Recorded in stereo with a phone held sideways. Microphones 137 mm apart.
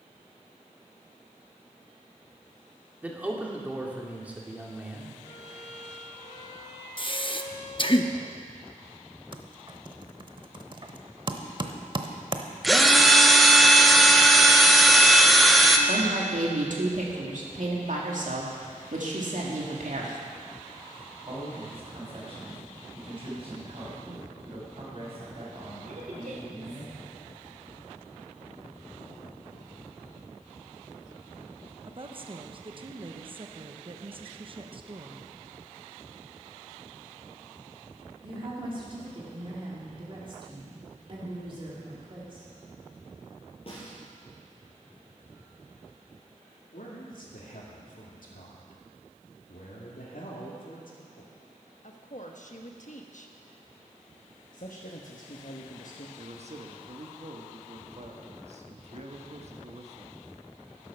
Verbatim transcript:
Then open the door for me, said the young man. Earnhardt gave me two pictures painted by herself, which she sent me from Eric. All of this confession contributes to help your progress at that point. Above stairs, the two ladies separated at Missus Trichette's door. You have my certificate in your hand, he directs to me, and we reserve my place. Where is the heaven for its God? Where the hell for its God? Of course, she would teach. Such dances can tell you from the streets of the city, the weak road before the developments, the real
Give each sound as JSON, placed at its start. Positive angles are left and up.
{"t": 3.0, "sound": "a man speaking", "side_deg": -10, "distance_m": 2.0}
{"t": 5.2, "sound": "a violin", "side_deg": 30, "distance_m": 4.5}
{"t": 7.0, "sound": "breathing", "side_deg": 40, "distance_m": 0.6}
{"t": 9.3, "sound": "typing on a keyboard", "side_deg": -35, "distance_m": 0.8}
{"t": 12.6, "sound": "a drill", "side_deg": 0, "distance_m": 0.9}
{"t": 15.9, "sound": "a woman speaking", "side_deg": -70, "distance_m": 2.5}
{"t": 21.3, "sound": "a man speaking", "side_deg": -45, "distance_m": 5.0}
{"t": 25.8, "sound": "a woman speaking", "side_deg": -70, "distance_m": 3.0}
{"t": 31.9, "sound": "a woman speaking", "side_deg": -40, "distance_m": 1.0}
{"t": 38.2, "sound": "a woman speaking", "side_deg": -40, "distance_m": 3.0}
{"t": 43.7, "sound": "a snare drum", "side_deg": 45, "distance_m": 3.5}
{"t": 46.7, "sound": "a man speaking", "side_deg": 80, "distance_m": 2.5}
{"t": 51.8, "sound": "a woman speaking", "side_deg": 65, "distance_m": 1.3}
{"t": 54.5, "sound": "a man speaking", "side_deg": 75, "distance_m": 1.1}
{"t": 56.2, "sound": "a man speaking", "side_deg": -55, "distance_m": 1.5}